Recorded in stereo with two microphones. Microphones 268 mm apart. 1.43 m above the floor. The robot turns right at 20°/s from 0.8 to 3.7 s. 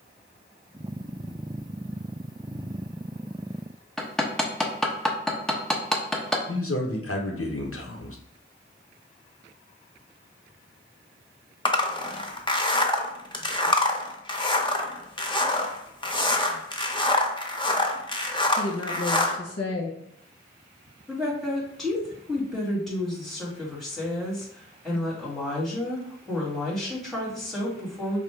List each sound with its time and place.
4.0 s hammering: centre (ahead or behind), 0.8 m
6.5 s a man speaking: 60° left (ahead or behind), 1.0 m
11.7 s a zipper: 20° left (ahead or behind), 0.6 m
18.6 s a woman speaking: 75° left (ahead or behind), 1.0 m
21.1 s a woman speaking: centre (ahead or behind), 2 m